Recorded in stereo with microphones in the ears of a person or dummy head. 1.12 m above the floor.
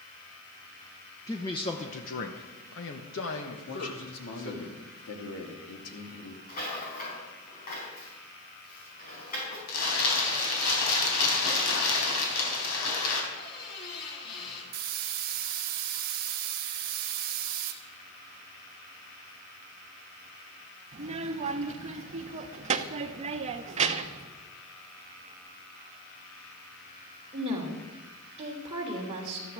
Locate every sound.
1.3 s a man speaking: 15° left (ahead or behind), 1.1 m; by 4.7 s 65° left (ahead or behind), 2.5 m
3.6 s a man speaking: 80° left, 2.5 m
6.5 s a rattle: 40° left (ahead or behind), 5 m
9.7 s crumpling: 80° left, 3.5 m
13.3 s a squeak: 50° left (ahead or behind), 7 m
14.7 s a hiss: 50° right (ahead or behind), 1.2 m
20.9 s a child speaking: 40° right (ahead or behind), 0.8 m
27.3 s a woman speaking: 30° right (ahead or behind), 3 m